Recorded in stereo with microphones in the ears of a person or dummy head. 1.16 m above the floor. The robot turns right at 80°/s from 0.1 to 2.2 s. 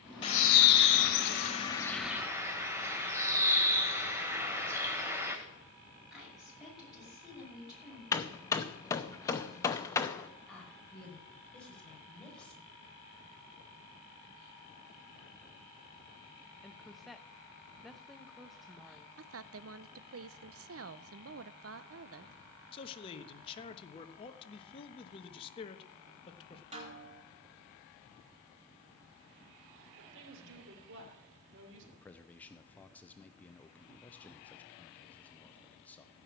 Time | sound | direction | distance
0.2 | a bird | 35° left | 1.8 m
6.1 | a woman speaking | centre (ahead or behind) | 7.5 m
8.1 | hammering | 15° left (ahead or behind) | 0.8 m
10.5 | a woman speaking | 5° left (ahead or behind) | 4.5 m
16.6 | a woman speaking | 5° right (ahead or behind) | 0.9 m
19.2 | a woman speaking | 70° right (ahead or behind) | 0.5 m
22.7 | a man speaking | 30° left (ahead or behind) | 1.2 m
26.7 | a snare drum | 35° right (ahead or behind) | 2.5 m
30.0 | a woman speaking | 65° right (ahead or behind) | 3 m
31.9 | a man speaking | 5° left (ahead or behind) | 0.7 m